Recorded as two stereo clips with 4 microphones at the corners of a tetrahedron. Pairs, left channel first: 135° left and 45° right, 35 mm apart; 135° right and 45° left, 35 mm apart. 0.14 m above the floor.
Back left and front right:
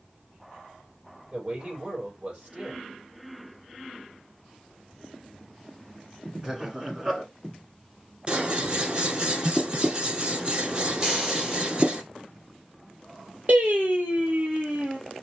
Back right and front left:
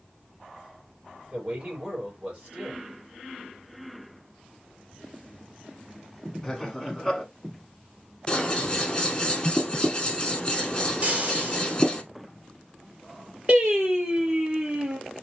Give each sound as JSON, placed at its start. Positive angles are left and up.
{"t": 1.3, "sound": "a man speaking", "azimuth_deg": 5, "distance_m": 4.0}
{"t": 6.4, "sound": "laughter", "azimuth_deg": -85, "distance_m": 1.2}
{"t": 8.3, "sound": "scissors", "azimuth_deg": -80, "distance_m": 1.0}
{"t": 11.0, "sound": "frying", "azimuth_deg": 10, "distance_m": 1.6}
{"t": 13.5, "sound": "singing", "azimuth_deg": -15, "distance_m": 3.0}